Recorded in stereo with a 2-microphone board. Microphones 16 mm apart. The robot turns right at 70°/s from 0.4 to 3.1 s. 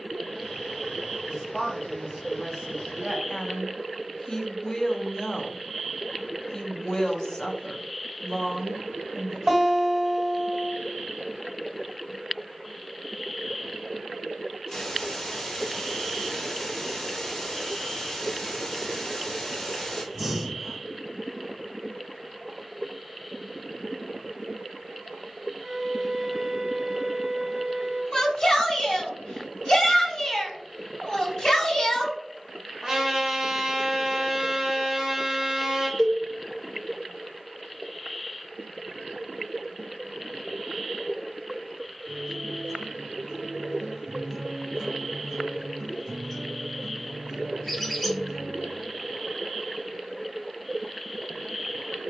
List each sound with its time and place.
1.3 s a woman speaking: 75° left, 0.9 m; by 3.2 s 155° right, 0.9 m
3.3 s a woman speaking: 55° left (ahead or behind), 0.6 m
9.5 s a guitar: 30° right (ahead or behind), 1.6 m
14.7 s a hiss: 45° left (ahead or behind), 1.7 m
20.1 s breathing: 5° left (ahead or behind), 0.8 m
25.6 s a flute: 60° right (ahead or behind), 0.9 m
28.1 s a shout: 60° left (ahead or behind), 1.8 m
32.8 s a trumpet: 50° right (ahead or behind), 1.2 m
36.0 s a cowbell: 45° left (ahead or behind), 1.6 m
42.1 s a guitar: 25° left (ahead or behind), 2 m
47.7 s a squeak: 10° left (ahead or behind), 2 m